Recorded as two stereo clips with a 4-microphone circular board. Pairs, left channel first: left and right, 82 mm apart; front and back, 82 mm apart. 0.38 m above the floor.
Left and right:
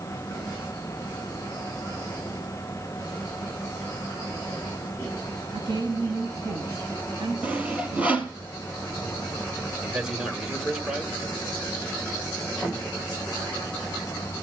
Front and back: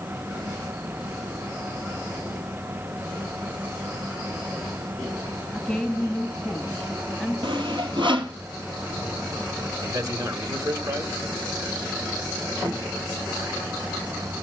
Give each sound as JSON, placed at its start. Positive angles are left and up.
{"t": 5.5, "sound": "a woman speaking", "azimuth_deg": -95, "distance_m": 2.5}
{"t": 7.4, "sound": "sawing", "azimuth_deg": -160, "distance_m": 1.9}
{"t": 9.8, "sound": "a man speaking", "azimuth_deg": -170, "distance_m": 1.7}